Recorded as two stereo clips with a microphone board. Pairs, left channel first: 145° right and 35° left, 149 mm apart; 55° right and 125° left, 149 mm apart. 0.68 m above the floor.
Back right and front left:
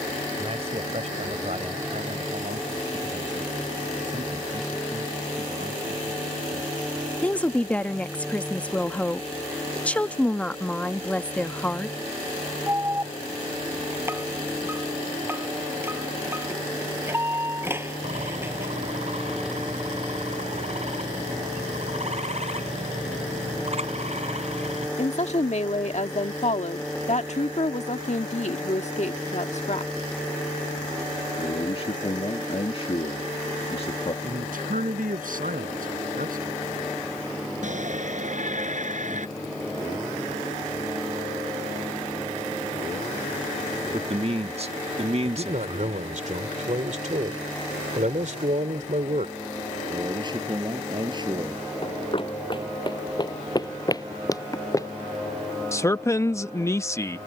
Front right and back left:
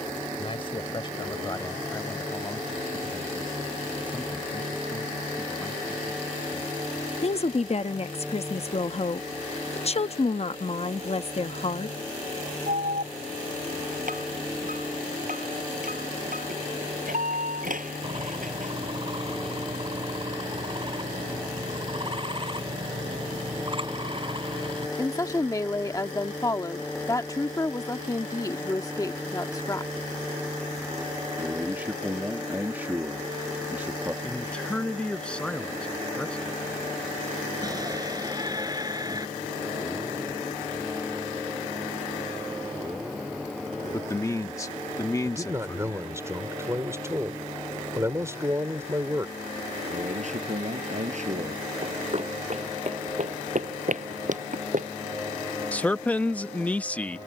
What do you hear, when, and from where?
0.4 s a man speaking: 10° right; by 6.7 s 35° left
7.2 s a woman speaking: 70° right
12.7 s an alarm: 110° left
18.0 s a bird: 70° left
25.0 s a woman speaking: 120° right
31.4 s a man speaking: 165° right
34.2 s a man speaking: 25° left
37.6 s a shout: 60° left
43.9 s a man speaking: 5° left
45.2 s a man speaking: 55° left
49.9 s a man speaking: 90° left
51.8 s running footsteps: 170° left; by 54.9 s 150° left
55.7 s a man speaking: 120° right